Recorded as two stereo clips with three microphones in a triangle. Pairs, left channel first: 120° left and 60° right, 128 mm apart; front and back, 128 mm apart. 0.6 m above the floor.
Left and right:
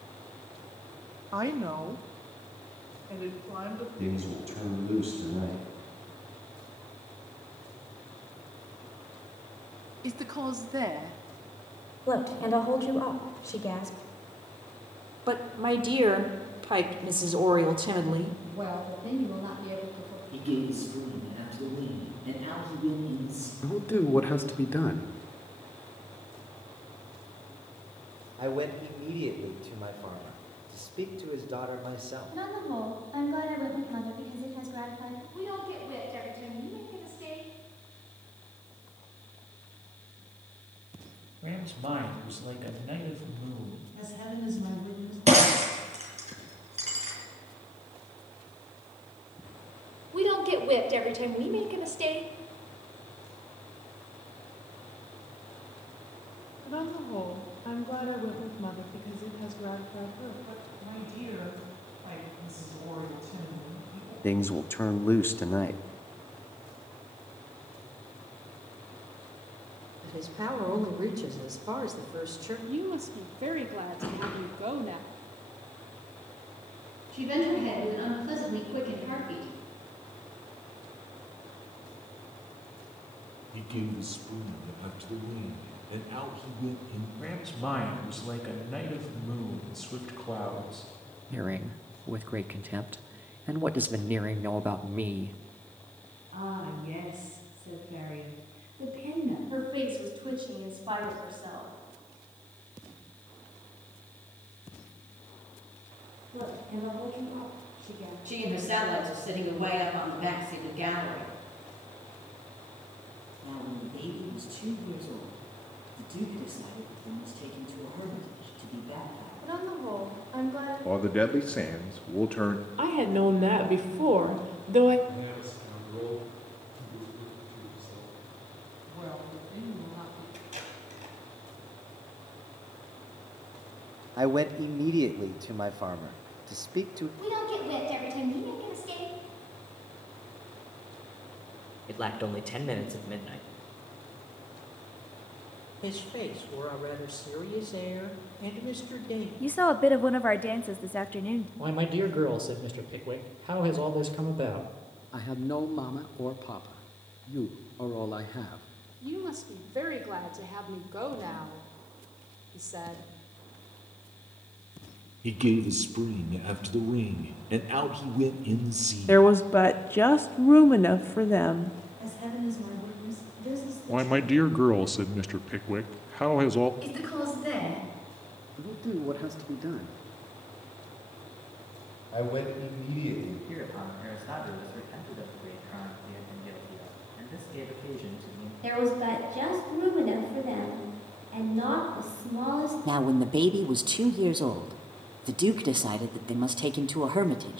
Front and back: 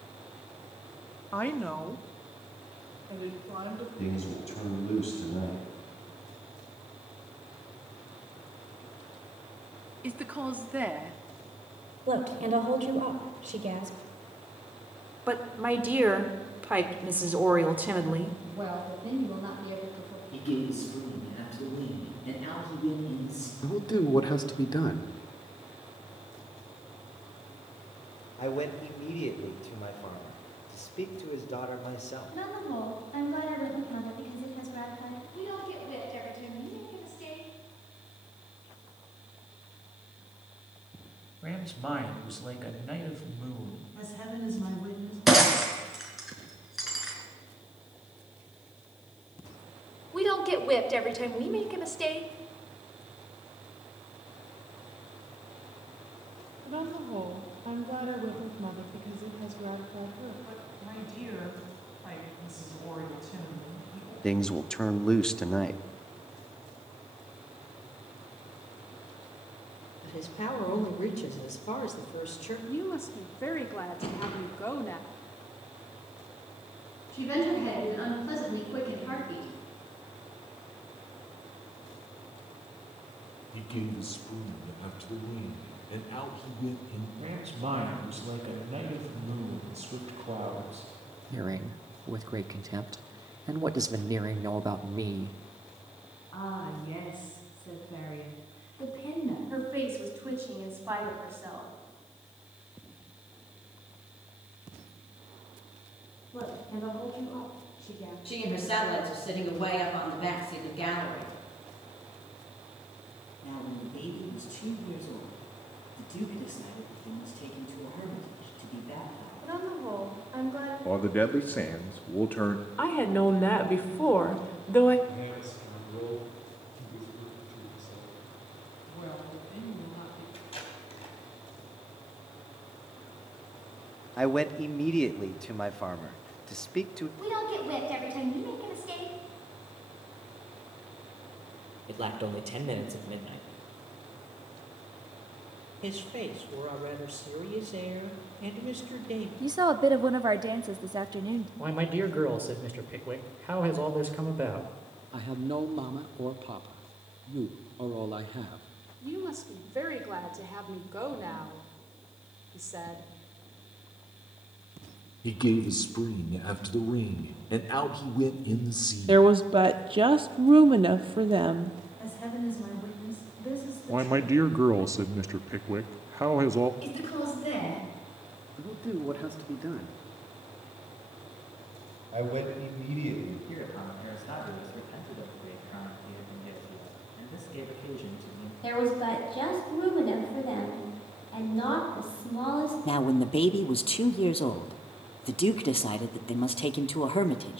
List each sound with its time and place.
1.3 s a woman speaking: 40° right, 0.9 m; by 3.9 s 125° right, 3 m
4.0 s a man speaking: 30° right, 3.5 m
10.0 s a woman speaking: 105° right, 1.0 m
12.1 s a woman speaking: 175° right, 2 m
15.3 s a woman speaking: 105° right, 1.5 m
18.5 s a woman speaking: 110° right, 3 m
20.3 s a man speaking: 30° right, 8.5 m
23.6 s a man speaking: 50° left, 1.3 m
28.4 s a man speaking: 20° right, 1.8 m
32.3 s a woman speaking: 5° right, 3.5 m
35.3 s a woman speaking: 15° left, 5 m
41.4 s a man speaking: 90° right, 3 m
44.0 s a woman speaking: 75° right, 7 m
45.3 s breaking glass: 90° right, 3.5 m
50.1 s a woman speaking: 90° right, 1.7 m
56.6 s a woman speaking: 175° left, 2.0 m
60.5 s a woman speaking: 90° right, 4 m
64.2 s a man speaking: 80° left, 0.7 m
70.0 s a woman speaking: 5° right, 2 m
72.7 s a woman speaking: 65° right, 1.0 m
74.0 s a whoosh: 45° left, 2 m
77.1 s a woman speaking: 70° right, 5.5 m
83.5 s a man speaking: 30° right, 2 m
87.2 s a man speaking: 150° right, 3 m
91.3 s a man speaking: 130° right, 0.8 m
96.3 s a woman speaking: 50° right, 5 m
99.5 s a woman speaking: 110° right, 4.5 m
106.3 s a woman speaking: 65° right, 6.5 m
108.2 s a woman speaking: 45° right, 5.5 m
113.4 s a man speaking: 15° right, 6.5 m
119.4 s a woman speaking: 115° right, 2.5 m
120.8 s a man speaking: 55° left, 0.8 m
122.8 s a woman speaking: 75° right, 1.5 m
125.1 s a man speaking: 15° right, 7.5 m
128.9 s a woman speaking: 5° left, 5 m
130.3 s tape being pulled: 40° right, 3 m
134.2 s a man speaking: 80° right, 0.6 m
137.2 s a woman speaking: 100° right, 4.5 m
141.9 s a man speaking: 160° right, 1.9 m
145.8 s a man speaking: 175° left, 2 m
149.4 s a woman speaking: 175° right, 0.6 m
151.6 s a man speaking: 105° right, 1.7 m
155.1 s a man speaking: 170° left, 0.9 m
159.0 s a woman speaking: 120° right, 1.7 m
165.2 s a man speaking: 50° right, 1.2 m
169.1 s a woman speaking: 175° right, 0.7 m
172.0 s a woman speaking: 75° right, 3 m
173.9 s a man speaking: 150° right, 0.7 m
176.8 s a woman speaking: 30° left, 6 m
178.6 s a man speaking: 110° right, 1.0 m
182.1 s a man speaking: 160° left, 3 m
183.5 s a man speaking: 15° left, 5.5 m
188.6 s a woman speaking: 45° right, 4.5 m
192.8 s a man speaking: 20° right, 0.8 m